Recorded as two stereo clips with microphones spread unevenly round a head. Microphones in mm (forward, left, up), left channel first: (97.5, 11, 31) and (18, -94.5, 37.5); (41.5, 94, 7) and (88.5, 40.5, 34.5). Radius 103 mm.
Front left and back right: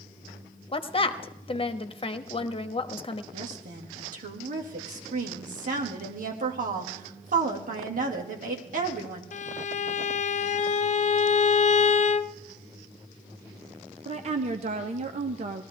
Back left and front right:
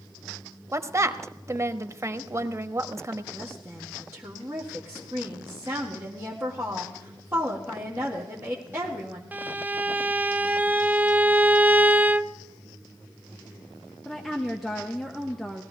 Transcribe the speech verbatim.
What's that? Demanded Frank, wondering what was coming. Just then, a terrific scream sounded in the upper hall, followed by another that made everyone... But I am your darling, your own darling.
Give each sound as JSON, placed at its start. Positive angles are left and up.
{"t": 0.7, "sound": "a woman speaking", "azimuth_deg": 5, "distance_m": 1.1}
{"t": 3.3, "sound": "a woman speaking", "azimuth_deg": -130, "distance_m": 1.8}
{"t": 9.3, "sound": "a violin", "azimuth_deg": 30, "distance_m": 0.6}
{"t": 14.1, "sound": "a woman speaking", "azimuth_deg": -155, "distance_m": 0.6}